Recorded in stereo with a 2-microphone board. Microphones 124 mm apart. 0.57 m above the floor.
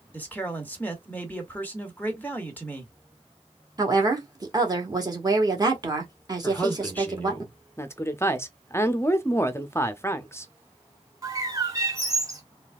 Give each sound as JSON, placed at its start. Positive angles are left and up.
{"t": 0.1, "sound": "a man speaking", "side_deg": 15, "distance_m": 1.4}
{"t": 3.8, "sound": "a woman speaking", "side_deg": -30, "distance_m": 1.4}
{"t": 6.4, "sound": "a man speaking", "side_deg": 15, "distance_m": 1.4}
{"t": 7.8, "sound": "a woman speaking", "side_deg": 20, "distance_m": 0.6}
{"t": 11.2, "sound": "a bird", "side_deg": -30, "distance_m": 1.5}